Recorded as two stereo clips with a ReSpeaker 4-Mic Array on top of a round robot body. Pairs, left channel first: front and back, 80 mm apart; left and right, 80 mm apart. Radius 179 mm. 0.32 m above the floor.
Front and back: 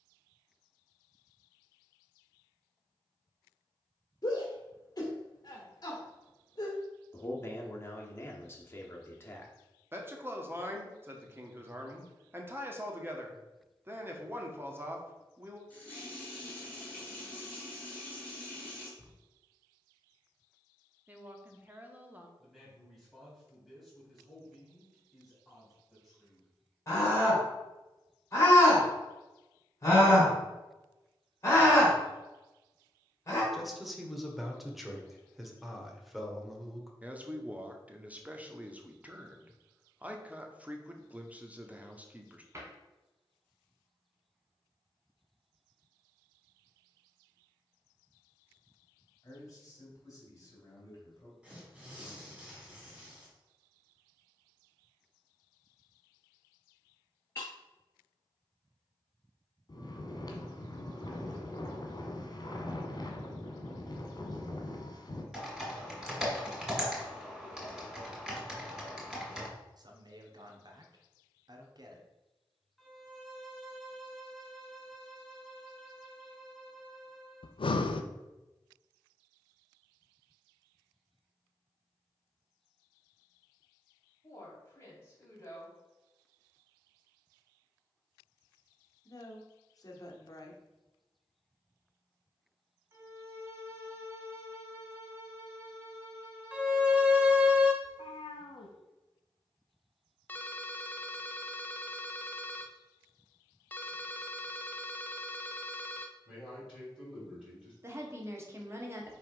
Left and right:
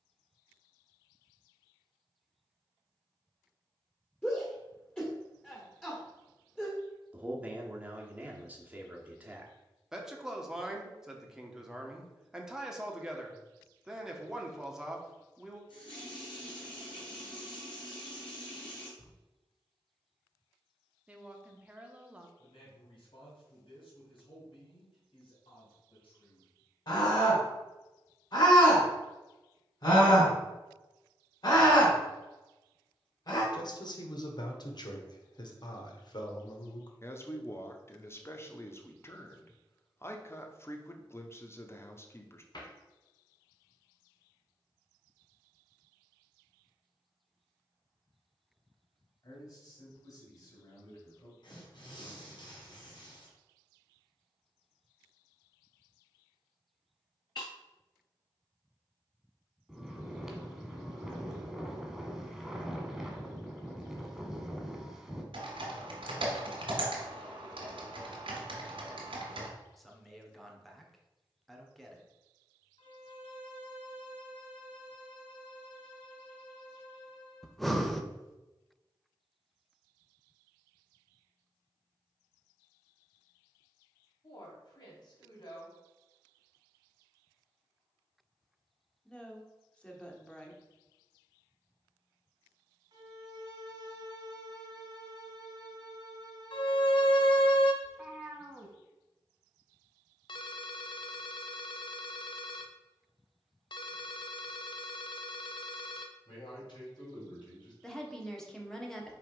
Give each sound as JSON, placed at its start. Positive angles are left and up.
{"t": 4.2, "sound": "a shout", "azimuth_deg": 20, "distance_m": 1.8}
{"t": 7.1, "sound": "a man speaking", "azimuth_deg": -30, "distance_m": 1.4}
{"t": 9.9, "sound": "a man speaking", "azimuth_deg": -165, "distance_m": 1.4}
{"t": 15.7, "sound": "a running tap", "azimuth_deg": 75, "distance_m": 3.5}
{"t": 19.0, "sound": "writing", "azimuth_deg": 125, "distance_m": 1.1}
{"t": 21.1, "sound": "a woman speaking", "azimuth_deg": -145, "distance_m": 1.3}
{"t": 22.4, "sound": "a man speaking", "azimuth_deg": 95, "distance_m": 3.0}
{"t": 26.9, "sound": "a scream", "azimuth_deg": 55, "distance_m": 3.0}
{"t": 33.5, "sound": "a man speaking", "azimuth_deg": 90, "distance_m": 1.4}
{"t": 37.0, "sound": "a man speaking", "azimuth_deg": 120, "distance_m": 1.0}
{"t": 42.5, "sound": "a cupboard door", "azimuth_deg": 125, "distance_m": 1.9}
{"t": 49.2, "sound": "a man speaking", "azimuth_deg": 45, "distance_m": 3.0}
{"t": 51.4, "sound": "tearing paper", "azimuth_deg": 105, "distance_m": 3.0}
{"t": 57.4, "sound": "breaking glass", "azimuth_deg": 55, "distance_m": 1.9}
{"t": 59.7, "sound": "snoring", "azimuth_deg": -5, "distance_m": 1.7}
{"t": 65.3, "sound": "typing on a keyboard", "azimuth_deg": -95, "distance_m": 2.0}
{"t": 69.8, "sound": "a man speaking", "azimuth_deg": 180, "distance_m": 1.2}
{"t": 72.8, "sound": "a violin", "azimuth_deg": 90, "distance_m": 1.3}
{"t": 77.4, "sound": "breathing", "azimuth_deg": 0, "distance_m": 0.6}
{"t": 84.2, "sound": "a woman speaking", "azimuth_deg": 55, "distance_m": 3.0}
{"t": 89.0, "sound": "a woman speaking", "azimuth_deg": 15, "distance_m": 1.5}
{"t": 92.9, "sound": "a violin", "azimuth_deg": -120, "distance_m": 1.2}
{"t": 96.5, "sound": "a violin", "azimuth_deg": 100, "distance_m": 0.7}
{"t": 97.8, "sound": "a cat meowing", "azimuth_deg": -5, "distance_m": 0.7}
{"t": 100.3, "sound": "a ringtone", "azimuth_deg": 70, "distance_m": 0.7}
{"t": 106.2, "sound": "a man speaking", "azimuth_deg": 90, "distance_m": 3.0}
{"t": 107.8, "sound": "a woman speaking", "azimuth_deg": 170, "distance_m": 1.6}